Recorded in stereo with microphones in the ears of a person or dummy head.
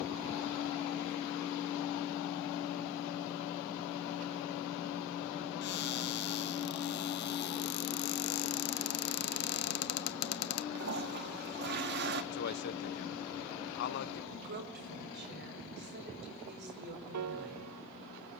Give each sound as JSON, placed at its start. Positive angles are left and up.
{"t": 5.6, "sound": "a cupboard door", "side_deg": 55, "distance_m": 0.8}
{"t": 10.8, "sound": "a toilet flushing", "side_deg": -55, "distance_m": 2.0}
{"t": 12.3, "sound": "a man speaking", "side_deg": 55, "distance_m": 1.3}
{"t": 14.3, "sound": "a woman speaking", "side_deg": -50, "distance_m": 7.0}
{"t": 17.1, "sound": "a piano", "side_deg": -85, "distance_m": 0.7}